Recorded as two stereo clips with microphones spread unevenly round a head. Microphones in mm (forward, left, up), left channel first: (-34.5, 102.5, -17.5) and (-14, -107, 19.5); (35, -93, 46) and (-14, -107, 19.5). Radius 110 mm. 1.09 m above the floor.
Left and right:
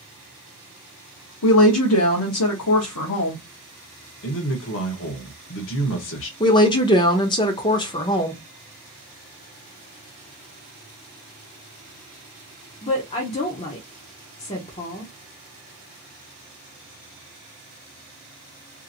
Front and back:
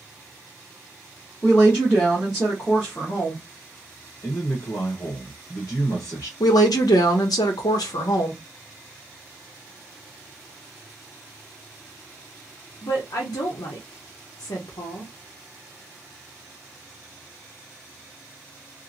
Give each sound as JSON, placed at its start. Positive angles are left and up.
{"t": 1.4, "sound": "a woman speaking", "azimuth_deg": 90, "distance_m": 0.9}
{"t": 4.2, "sound": "a man speaking", "azimuth_deg": 75, "distance_m": 0.9}
{"t": 6.4, "sound": "a woman speaking", "azimuth_deg": 25, "distance_m": 0.6}
{"t": 12.8, "sound": "a woman speaking", "azimuth_deg": 45, "distance_m": 0.6}